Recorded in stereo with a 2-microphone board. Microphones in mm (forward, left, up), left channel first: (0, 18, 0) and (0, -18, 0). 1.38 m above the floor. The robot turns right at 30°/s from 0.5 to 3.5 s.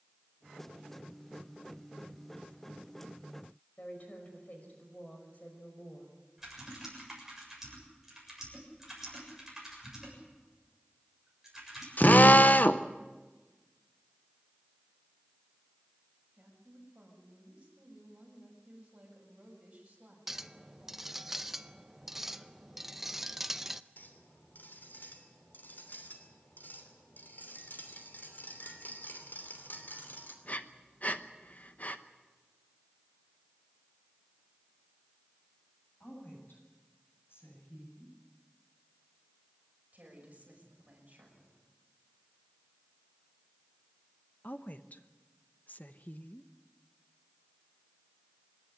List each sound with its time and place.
3.8 s a woman speaking: 45° left (ahead or behind), 5.5 m
6.4 s typing on a keyboard: 10° right (ahead or behind), 7 m
12.0 s a drill: 50° left (ahead or behind), 0.7 m
16.4 s a woman speaking: 30° right (ahead or behind), 7.5 m
20.3 s a clink: 5° right (ahead or behind), 0.6 m
24.0 s a clink: 60° left (ahead or behind), 3 m
30.4 s breathing: 45° left (ahead or behind), 0.9 m
36.0 s a woman speaking: 85° left, 8.5 m
39.9 s a woman speaking: 40° right (ahead or behind), 6.5 m
44.4 s a woman speaking: 50° left (ahead or behind), 1.0 m